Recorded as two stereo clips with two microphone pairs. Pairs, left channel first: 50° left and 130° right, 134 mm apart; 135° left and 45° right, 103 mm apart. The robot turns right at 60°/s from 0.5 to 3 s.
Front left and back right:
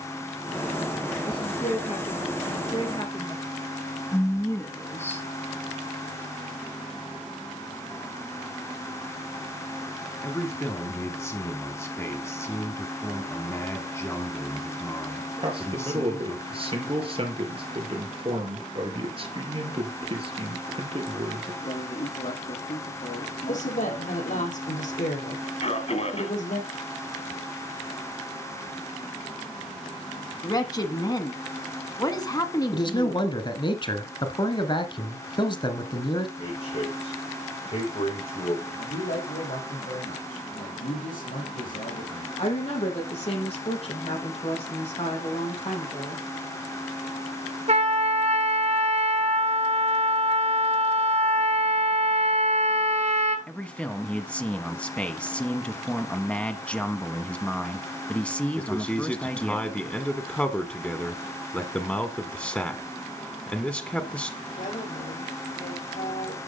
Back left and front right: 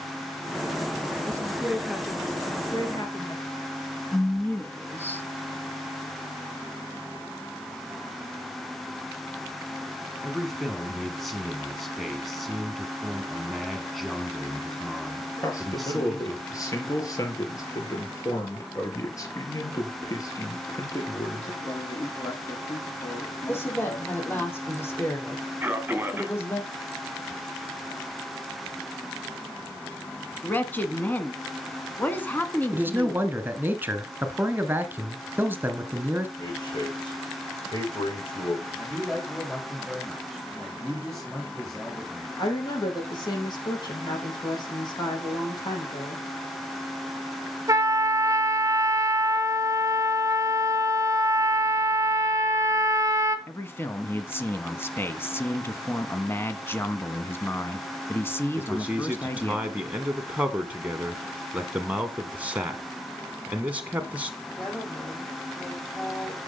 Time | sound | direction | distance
1.3 | a woman speaking | straight ahead | 3 m
4.1 | a woman speaking | 95° left | 1.1 m
10.2 | a man speaking | 45° left | 1.5 m
15.4 | a man speaking | 175° right | 3.5 m
21.6 | a man speaking | 80° left | 7 m
23.5 | a woman speaking | 65° left | 6 m
25.6 | a man speaking | 25° left | 1.9 m
30.4 | a man speaking | 75° left | 1.5 m
32.7 | a man speaking | 15° left | 1.6 m
36.4 | a man speaking | 95° left | 7 m
38.8 | a man speaking | 50° left | 4.5 m
42.4 | a woman speaking | 90° left | 6.5 m
47.7 | a trumpet | 100° right | 1.4 m
53.5 | a man speaking | 115° left | 1.3 m
58.6 | a man speaking | 15° right | 1.3 m
64.4 | a woman speaking | 55° left | 6.5 m